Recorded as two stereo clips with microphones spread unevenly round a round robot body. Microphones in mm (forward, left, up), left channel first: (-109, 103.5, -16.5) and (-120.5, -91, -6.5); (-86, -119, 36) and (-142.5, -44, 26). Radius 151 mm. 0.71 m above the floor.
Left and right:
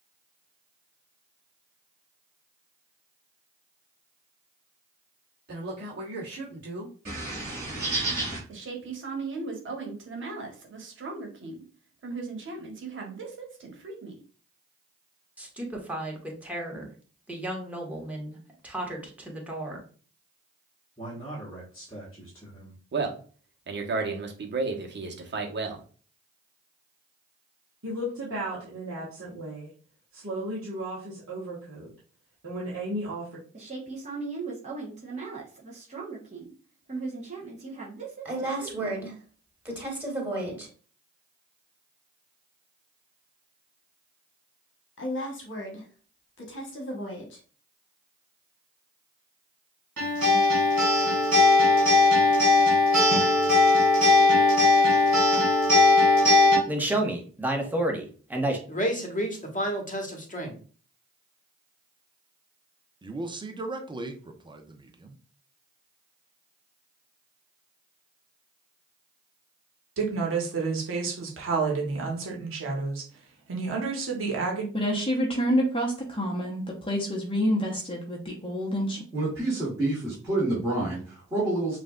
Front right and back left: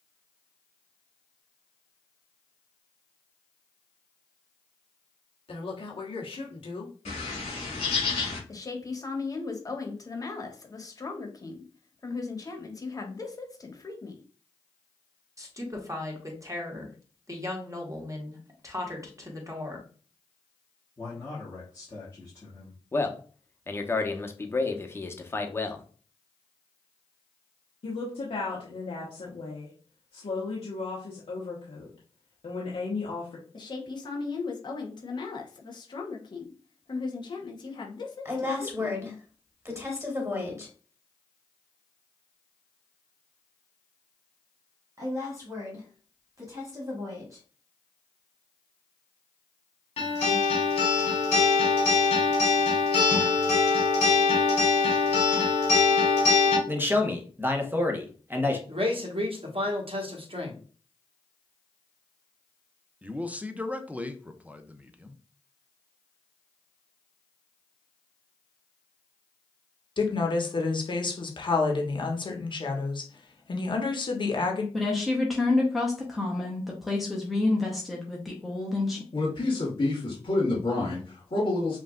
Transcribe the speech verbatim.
Better look out where you're shooting to. The shape you saw me in was owing to the malice of a stronger king, from whose enchantments you have this instant freed me. Stupefied with terror, the young nobleman tottered to the door. Why not erect statues to him? Well, and your guardian must be brave if he is to fight well. He looked about in an absent way, slowly drew off his overcoat, and when Amy offered... The shape you saw me in was owing to the malice of a stronger king, from whose enchantments you have this... A last word. The test of the voyage. A last word. The test of the voyage. Then show me thine authority, and thy... The race had reached the final test of strength. You will see directly, replied the medium. Dick noticed that his face was pallid in the uncertain shadows, and he understood the agony. But as she returned across the common, the place was reinvested with the old and... When a piece of beef is put in the brine, rub a little...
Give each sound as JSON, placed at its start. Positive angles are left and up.
{"t": 5.5, "sound": "a man speaking", "azimuth_deg": -55, "distance_m": 1.4}
{"t": 7.0, "sound": "a bird", "azimuth_deg": -30, "distance_m": 2.0}
{"t": 8.5, "sound": "a woman speaking", "azimuth_deg": -110, "distance_m": 1.3}
{"t": 15.4, "sound": "a woman speaking", "azimuth_deg": -175, "distance_m": 1.6}
{"t": 21.0, "sound": "a man speaking", "azimuth_deg": 15, "distance_m": 0.9}
{"t": 22.9, "sound": "a man speaking", "azimuth_deg": -120, "distance_m": 1.0}
{"t": 27.8, "sound": "a woman speaking", "azimuth_deg": -60, "distance_m": 1.1}
{"t": 33.5, "sound": "a woman speaking", "azimuth_deg": -40, "distance_m": 0.8}
{"t": 38.2, "sound": "a woman speaking", "azimuth_deg": -175, "distance_m": 2.5}
{"t": 45.0, "sound": "a woman speaking", "azimuth_deg": 65, "distance_m": 1.0}
{"t": 50.0, "sound": "a guitar", "azimuth_deg": -50, "distance_m": 2.5}
{"t": 56.7, "sound": "a man speaking", "azimuth_deg": -175, "distance_m": 1.0}
{"t": 58.7, "sound": "a man speaking", "azimuth_deg": 135, "distance_m": 1.2}
{"t": 63.0, "sound": "a man speaking", "azimuth_deg": -160, "distance_m": 0.8}
{"t": 70.0, "sound": "a woman speaking", "azimuth_deg": -90, "distance_m": 1.2}
{"t": 74.7, "sound": "a woman speaking", "azimuth_deg": 45, "distance_m": 0.6}
{"t": 79.1, "sound": "a man speaking", "azimuth_deg": -10, "distance_m": 1.4}